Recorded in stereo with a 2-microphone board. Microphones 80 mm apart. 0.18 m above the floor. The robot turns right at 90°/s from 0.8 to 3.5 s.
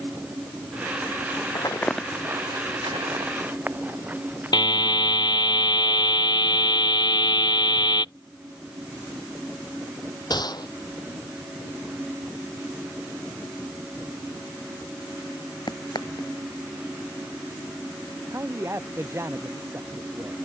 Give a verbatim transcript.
Kindly ask the janitor to set this way.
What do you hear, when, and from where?
1.6 s footsteps: 65° left (ahead or behind); by 5.5 s 20° right (ahead or behind)
4.5 s a buzzer: 70° left (ahead or behind)
10.3 s a gunshot: 55° left (ahead or behind)
15.7 s a crack: 70° left (ahead or behind)
18.3 s a man speaking: 35° right (ahead or behind)